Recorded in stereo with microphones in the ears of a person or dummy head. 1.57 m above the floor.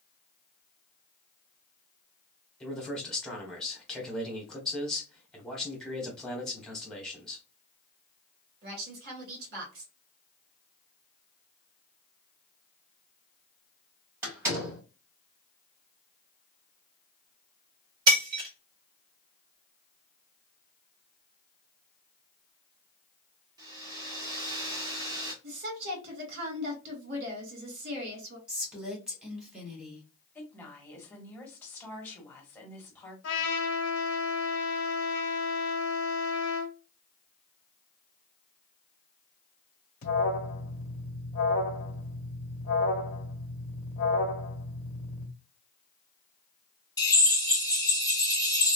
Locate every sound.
2.6 s a man speaking: centre (ahead or behind), 1.1 m
8.6 s a woman speaking: 60° right (ahead or behind), 2 m
14.2 s a door slam: 15° right (ahead or behind), 1.7 m
18.1 s breaking glass: 25° right (ahead or behind), 1.5 m
23.6 s a hair dryer: 25° right (ahead or behind), 1.0 m
25.4 s a woman speaking: 60° right (ahead or behind), 1.8 m
28.5 s a woman speaking: 5° right (ahead or behind), 1.5 m
30.4 s a woman speaking: 15° left (ahead or behind), 1.2 m
33.2 s a trumpet: 80° left, 1.1 m
40.0 s an alarm: 55° left (ahead or behind), 1.1 m
47.0 s a drill: 20° left (ahead or behind), 0.7 m